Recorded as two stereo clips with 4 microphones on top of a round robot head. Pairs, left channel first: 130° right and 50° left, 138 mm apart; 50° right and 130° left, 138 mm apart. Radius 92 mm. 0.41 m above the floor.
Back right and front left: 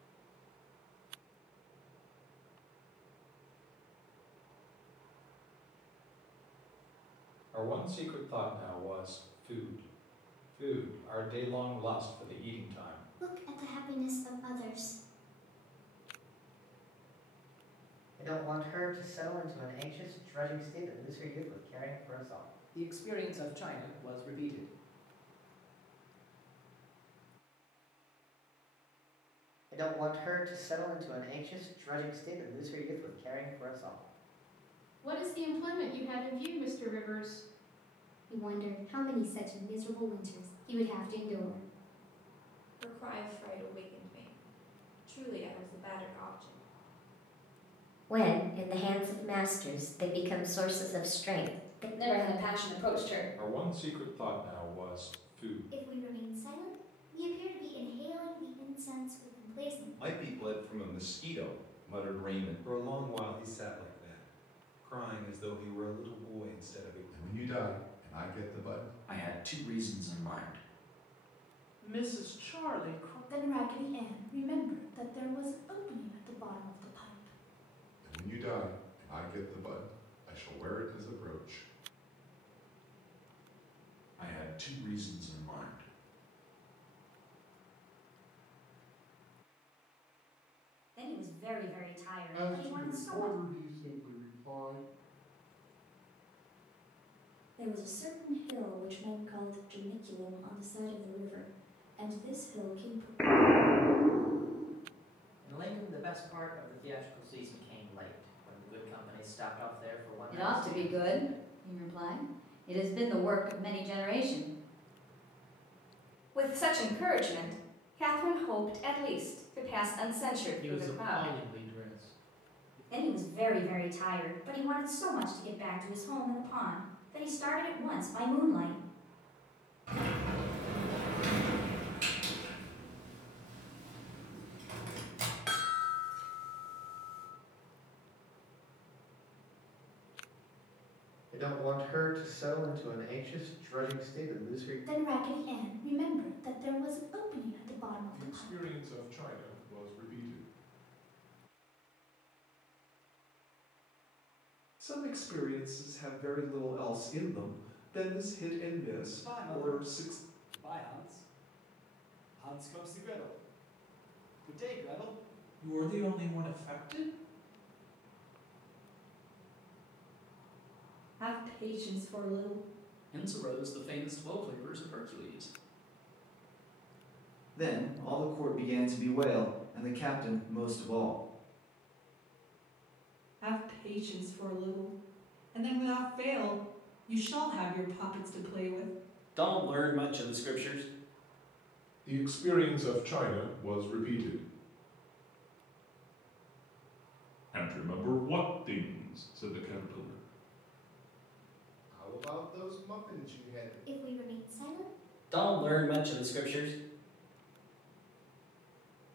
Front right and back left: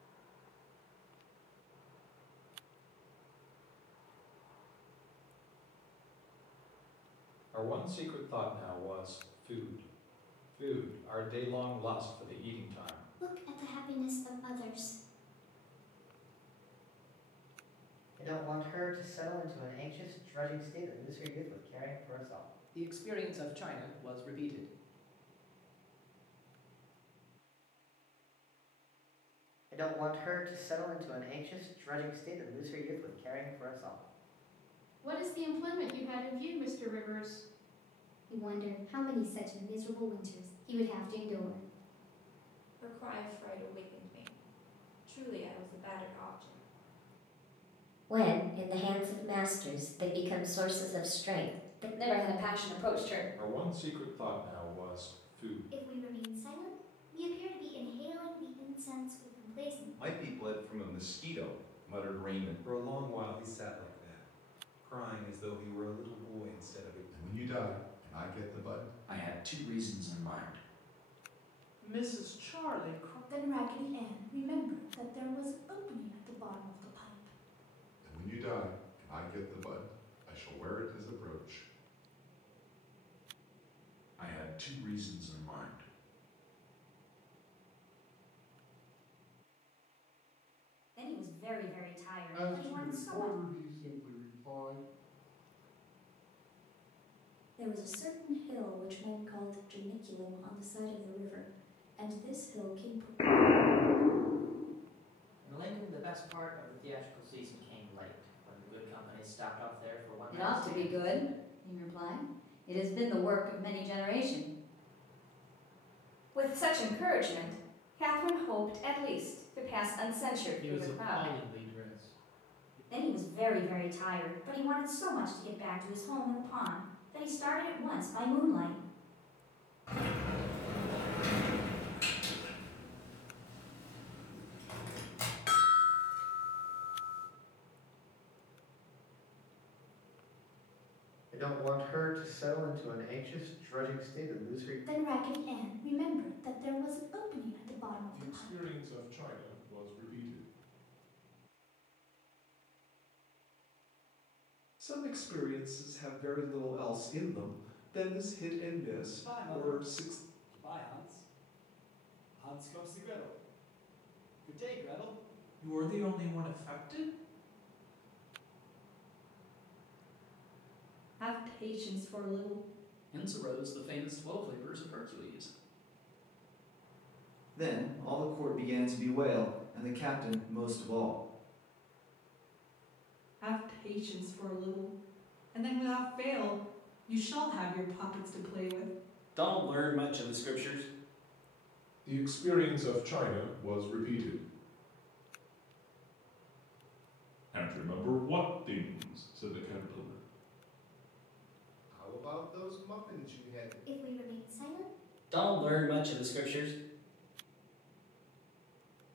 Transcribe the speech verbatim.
Our one secret thought now was food. Food, our day-long lust for the eating time. Look at the happiness of others. I don't want her to settle into an anxious, drudging state of misery with caring for us all. The experience of China was repeated. I don't want her to settle into an anxious, drudging state of misery with caring for us all. What is the employment you have in view, Mister Rivers? We wondered how many such miserable winters he would have to endure. Her cry of fright awakened me. Truly, I was a battered object. When, in the hands of masters, they become sources of strength, but never had passion approached her. Our one secret thought now was food. If we remain silent, we appear to be inhaling the incense with complacence. Might be bled from a mosquito, muttered Raymond. For a long while he sat like that, crying as though he were a little boy instead of a... And when you die, can I get the bud? I had two reasons in mind. Missus Charlie Crook and Raggedy Ann remembered that there was an opening at the bottom of the pipe. And when you die, and I get the bud, I shall wear it as a brooch. I had two reasons in mind. Then he was very, very tired. As he wanted to order, he simply replied. There was a certain hill which men called Janiculum on the side of the river, and this hill came... In Lincoln, the best part of the theatrical season came late, when the good company stopped off there for one night. It ought to be good, he replied. It has been the work of many generations. With such encouragement, Catherine hoped at least to pass uncensured through the crowd. He was appallingly dressed. Then he was very, very tired, but he wanted so much to get back to his home in the pond that he started at once by moonlight. I don't want her to settle into an anxious, drudging state of misery. Then Raggedy Ann remembered that there was an opening at the bottom of the pipe. The experience of China was repeated. Some experiences have very little else in them than this hit and miss. Bye, or six. Bye, Hans. Hans comes to Gretel. Good day, Gretel. You are the only one affected? Have patience for a little. Hence arose the famous twelve labors of Hercules. Then all the court began to bewail, and the captain most of all. Have patience for a little, and then without fail, you shall have your puppets to play with. Don't learn much of the scriptures. The experience of China was repeated. And remember what things, said the caterpillar. How about those muffins you had? If we remain silent? Don't learn much of the scriptures.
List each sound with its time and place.
7.5 s a man speaking: straight ahead, 1.8 m
13.2 s a woman speaking: 10° right, 1.2 m
18.2 s a man speaking: 10° right, 1.6 m
22.8 s a man speaking: 125° right, 0.7 m
29.7 s a man speaking: 60° left, 0.9 m
35.0 s a woman speaking: 170° right, 1.3 m
38.3 s a woman speaking: 85° right, 1.0 m
42.8 s a woman speaking: 75° right, 0.9 m
48.1 s a woman speaking: 155° left, 1.0 m
52.0 s a woman speaking: 130° right, 0.9 m
53.4 s a man speaking: 125° left, 0.8 m
55.7 s a woman speaking: 55° left, 1.3 m
60.0 s a man speaking: 50° left, 1.9 m
62.6 s a man speaking: 65° right, 1.4 m
67.1 s a man speaking: 175° left, 1.7 m
69.1 s a man speaking: 165° left, 1.1 m
71.8 s a woman speaking: 75° right, 0.8 m
73.3 s a woman speaking: 175° left, 1.0 m
78.0 s a man speaking: 5° left, 1.8 m
84.2 s a man speaking: 130° right, 1.5 m
91.0 s a woman speaking: 5° right, 1.6 m
92.3 s a man speaking: 50° left, 1.7 m
97.6 s a woman speaking: 40° left, 1.7 m
103.2 s an explosion: 50° right, 0.6 m
105.4 s a man speaking: 170° left, 1.2 m
110.3 s a woman speaking: 20° right, 0.7 m
116.3 s a woman speaking: 45° right, 1.2 m
120.6 s a man speaking: 20° right, 1.4 m
122.9 s a woman speaking: straight ahead, 1.7 m
129.9 s a sliding door: 20° left, 0.7 m
135.5 s a chime: 40° right, 0.8 m
141.3 s a man speaking: 20° left, 1.9 m
144.9 s a woman speaking: 5° left, 1.4 m
148.1 s a man speaking: 130° left, 1.5 m
154.8 s a man speaking: 60° right, 1.1 m
159.2 s a man speaking: 40° right, 1.2 m
165.6 s a woman speaking: 50° left, 1.8 m
171.2 s a woman speaking: 50° left, 0.8 m
173.1 s a man speaking: 40° right, 1.2 m
177.6 s a man speaking: 175° left, 1.0 m
183.4 s a woman speaking: 50° left, 1.3 m
189.4 s a man speaking: 95° left, 0.8 m
192.1 s a man speaking: 60° right, 1.3 m
197.5 s a man speaking: 170° left, 1.3 m
201.9 s a man speaking: straight ahead, 1.5 m
203.9 s a woman speaking: 5° left, 1.0 m
205.3 s a man speaking: 160° left, 1.4 m